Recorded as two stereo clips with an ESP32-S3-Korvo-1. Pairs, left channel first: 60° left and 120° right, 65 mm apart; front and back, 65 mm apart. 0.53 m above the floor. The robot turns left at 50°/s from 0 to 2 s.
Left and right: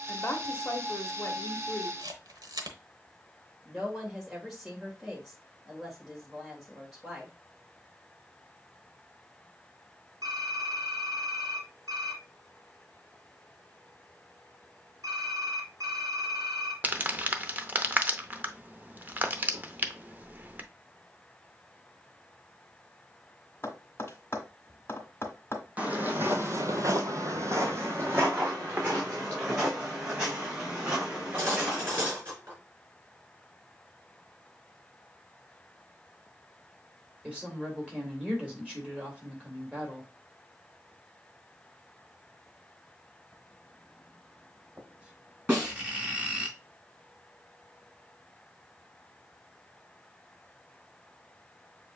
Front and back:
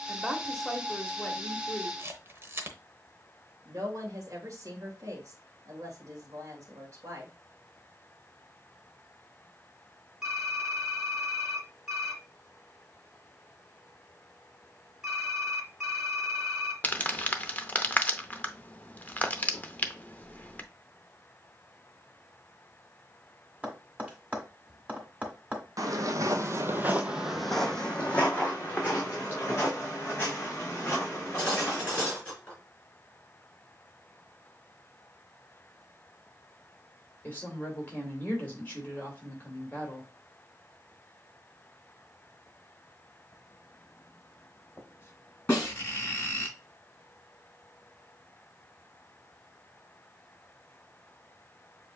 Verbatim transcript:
And back to ciphers what E three. No one has ever seen her face, unless it is Lancelot's wife. If some rebel cannoneer doesn't shoot it off in the coming battle.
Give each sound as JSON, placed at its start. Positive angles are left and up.
{"t": 0.1, "sound": "a woman speaking", "azimuth_deg": 110, "distance_m": 0.9}
{"t": 2.0, "sound": "a camera shutter", "azimuth_deg": -125, "distance_m": 0.8}
{"t": 3.6, "sound": "a woman speaking", "azimuth_deg": 155, "distance_m": 1.5}
{"t": 10.2, "sound": "typing on a keyboard", "azimuth_deg": -100, "distance_m": 1.6}
{"t": 16.8, "sound": "crumpling", "azimuth_deg": -60, "distance_m": 0.6}
{"t": 23.6, "sound": "tapping", "azimuth_deg": 115, "distance_m": 1.5}
{"t": 25.8, "sound": "footsteps", "azimuth_deg": 175, "distance_m": 1.1}
{"t": 31.1, "sound": "cutlery clinking", "azimuth_deg": -70, "distance_m": 4.0}
{"t": 37.2, "sound": "a woman speaking", "azimuth_deg": -55, "distance_m": 2.0}
{"t": 43.3, "sound": "writing", "azimuth_deg": -50, "distance_m": 1.1}
{"t": 45.5, "sound": "a snare drum", "azimuth_deg": -55, "distance_m": 3.5}